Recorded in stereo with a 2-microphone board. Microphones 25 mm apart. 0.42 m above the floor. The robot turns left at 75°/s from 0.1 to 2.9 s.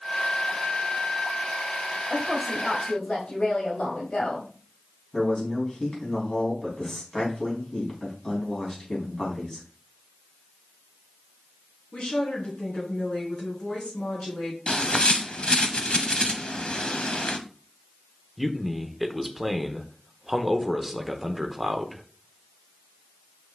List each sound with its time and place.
2.1 s a woman speaking: 170° right, 2.0 m; by 4.5 s 130° left, 2.0 m
5.1 s a man speaking: 25° left (ahead or behind), 4 m
11.9 s a woman speaking: 45° left (ahead or behind), 4 m
14.7 s a bird: 40° left (ahead or behind), 0.6 m
18.4 s a man speaking: 20° right (ahead or behind), 0.8 m